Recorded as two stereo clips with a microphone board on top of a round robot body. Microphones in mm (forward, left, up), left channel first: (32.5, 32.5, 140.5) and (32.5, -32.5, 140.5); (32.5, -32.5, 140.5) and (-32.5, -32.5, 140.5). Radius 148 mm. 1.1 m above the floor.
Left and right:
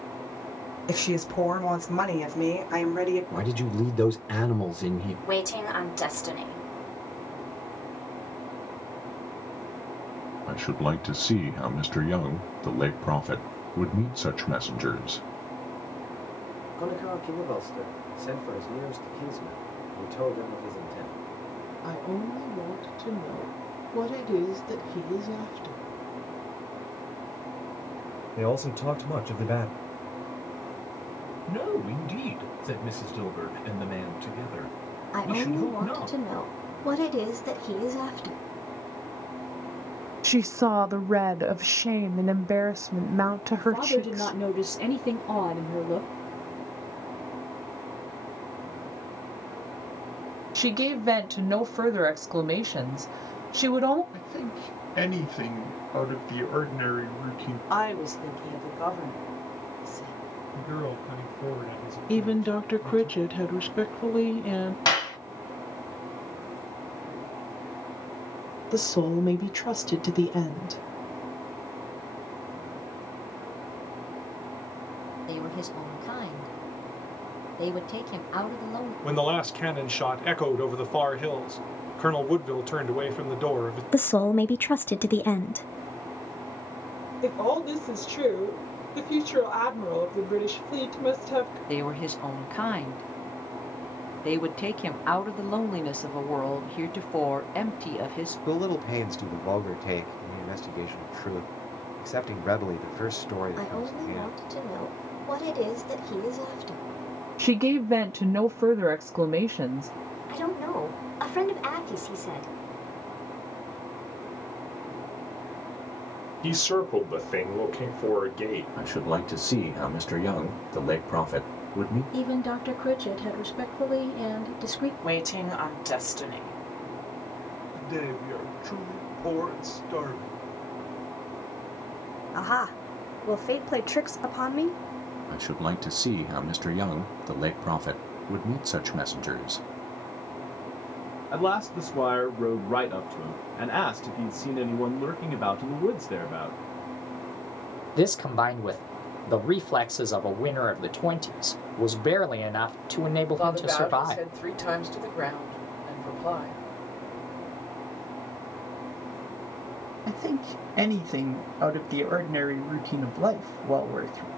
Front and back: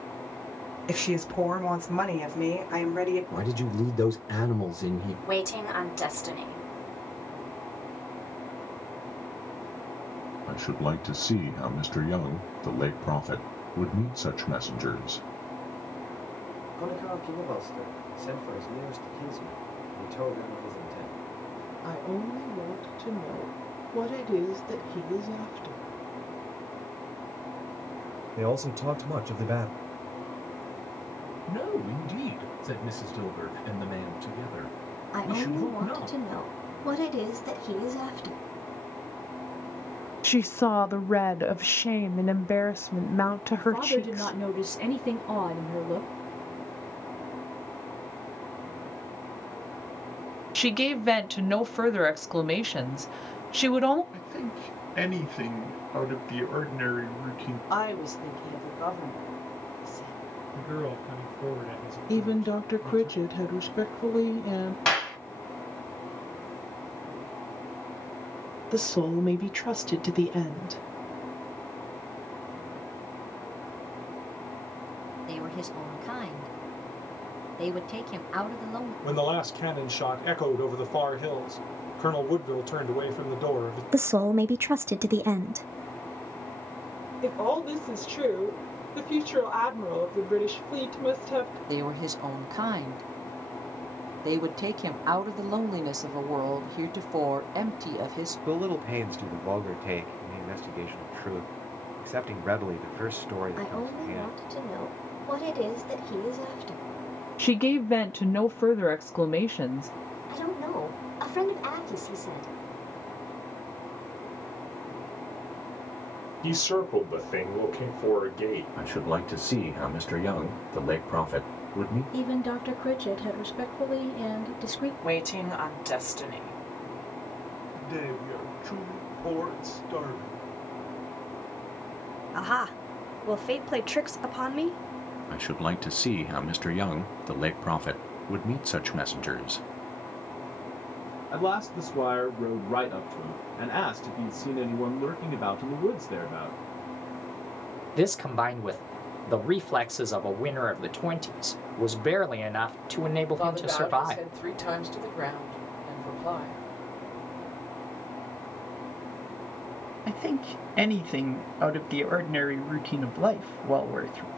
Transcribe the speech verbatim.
If she is poor and wants money of me, I am ready. Why did you lead those animals in here? Waiting on destiny. I should like to see how Mister Young, the late prophet, would meet such messengers. Konakar Kilivalster sent for his nearest kinsman, who told him of his intent. I only want to know what it is that he is after. They also talked much of the battle. No, indeed, said Missus Dilbert and the man together. I we only want not. to know what it is that he is after. She saw the red of shame and embarrassment mount to her Father cheeks. Father did not notice anything odd in her look. She gave vent to no further exclamations. She would only I think anything out of the ordinary routine. I was thinking of the governor, he said. The girl coming forward at his approach. Even Doctor Critchett had respectfully and the soul may be trusted to the end. They were his own kind. They would take him out of the low. When the last cannon shot echoed over the far hills, Colonel Woodville turned away from the door of it. The soul may be trusted to the end. If all this is true, the future admiral of the British fleet must have... They were his own kind. They would take him out of the loneliness of a world heretofore empty of his... So little pains do the vulgar take in the investigation of truth, accepting readily the first story that I comes to hand. I only want to know what it is that he is after. She gave vent to no further exclamations. I don't know. A friend of Aunty's, he said. He circled the thing looking for a gate. I should like to see how Mister Young, the late prophet, would meet. Even Doctor Critchett had respectfully and discreetly. Waiting on destiny. Today we are truly poor and starving. Aha! Will fate play tricks upon me? I should like to see how Mister Young, the late prophet, would meet such messengers. At last the squire rode right up to him, and asked if he'd seen anyone lurking about in the woods thereabout. This, combined with the reflexes of a winner of the twenties, was barely enough to enable Father him to survive. Father bowed his head three times to the ground, and replied, I think anything out of the ordinary routine of life well worth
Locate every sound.
0.9 s a woman speaking: 85° left, 1.5 m; by 3.2 s 55° left, 2.5 m
3.3 s a man speaking: 25° left, 1.4 m
5.2 s a woman speaking: 50° left, 3.5 m
10.5 s a man speaking: 10° left, 0.8 m
16.8 s a man speaking: 40° left, 3 m
21.8 s a woman speaking: 70° left, 3 m
28.4 s a man speaking: 140° left, 0.8 m
31.5 s a man speaking: 25° left, 1.6 m
35.1 s a woman speaking: 40° left, 3 m
40.2 s a woman speaking: 50° right, 0.5 m
43.5 s a woman speaking: 70° left, 3 m
50.5 s a woman speaking: 90° right, 1.0 m
54.1 s a man speaking: 80° left, 1.7 m
57.7 s a woman speaking: 40° left, 1.6 m
60.5 s a man speaking: 85° left, 1.8 m
62.1 s a woman speaking: 25° left, 1.2 m
64.8 s a clap: 80° left, 1.6 m
68.7 s a woman speaking: 80° left, 1.4 m
75.3 s a woman speaking: 80° left, 1.5 m
79.0 s a man speaking: 15° left, 1.1 m
83.9 s a woman speaking: 140° left, 0.6 m
87.2 s a woman speaking: 70° left, 3.5 m
91.7 s a woman speaking: 160° left, 0.6 m
98.5 s a man speaking: 120° left, 0.6 m
103.6 s a woman speaking: 70° left, 1.7 m
107.4 s a woman speaking: 55° right, 0.6 m
110.3 s a woman speaking: 35° left, 1.7 m
116.4 s a man speaking: 45° left, 1.9 m
118.8 s a man speaking: 50° left, 1.5 m
122.1 s a woman speaking: 65° left, 3.5 m
125.0 s a woman speaking: 65° left, 3.5 m
127.8 s a man speaking: 65° left, 3 m
132.3 s a woman speaking: 95° left, 0.9 m
135.3 s a man speaking: 70° right, 0.6 m
141.3 s a man speaking: 35° left, 0.8 m
148.0 s a man speaking: 90° left, 0.8 m
153.4 s a woman speaking: 50° left, 3.5 m
160.1 s a man speaking: 100° right, 0.9 m